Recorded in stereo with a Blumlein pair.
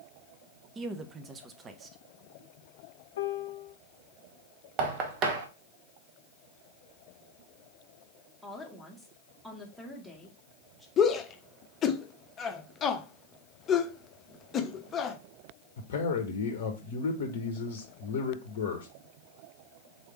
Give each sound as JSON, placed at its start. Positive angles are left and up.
{"t": 0.8, "sound": "a man speaking", "azimuth_deg": -20, "distance_m": 0.8}
{"t": 3.2, "sound": "a piano", "azimuth_deg": 60, "distance_m": 0.8}
{"t": 4.8, "sound": "knocking", "azimuth_deg": -35, "distance_m": 1.1}
{"t": 8.4, "sound": "a woman speaking", "azimuth_deg": 0, "distance_m": 1.6}
{"t": 11.0, "sound": "a shout", "azimuth_deg": 25, "distance_m": 0.9}
{"t": 15.8, "sound": "a man speaking", "azimuth_deg": 55, "distance_m": 0.8}